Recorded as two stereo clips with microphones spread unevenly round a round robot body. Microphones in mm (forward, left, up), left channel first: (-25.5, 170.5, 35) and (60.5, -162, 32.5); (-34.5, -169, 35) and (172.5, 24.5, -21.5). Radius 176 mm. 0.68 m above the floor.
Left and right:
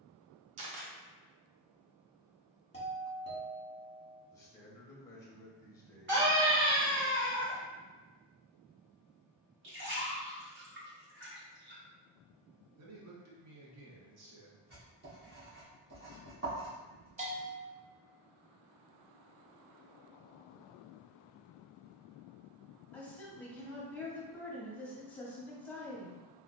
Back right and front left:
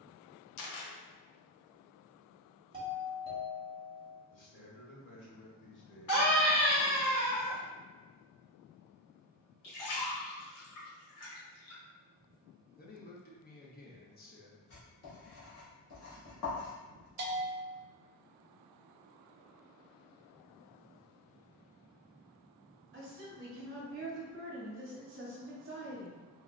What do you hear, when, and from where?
0.6 s a camera shutter: 130° right, 0.7 m
2.7 s a doorbell: 50° left, 1.2 m
4.3 s a man speaking: straight behind, 0.9 m
6.1 s a scream: 125° right, 1.6 m
9.6 s a splash: 135° right, 1.5 m
12.8 s a man speaking: 80° right, 0.9 m
14.7 s writing: 135° right, 1.5 m
17.2 s a bell: 10° right, 0.6 m
22.9 s a woman speaking: 20° left, 1.3 m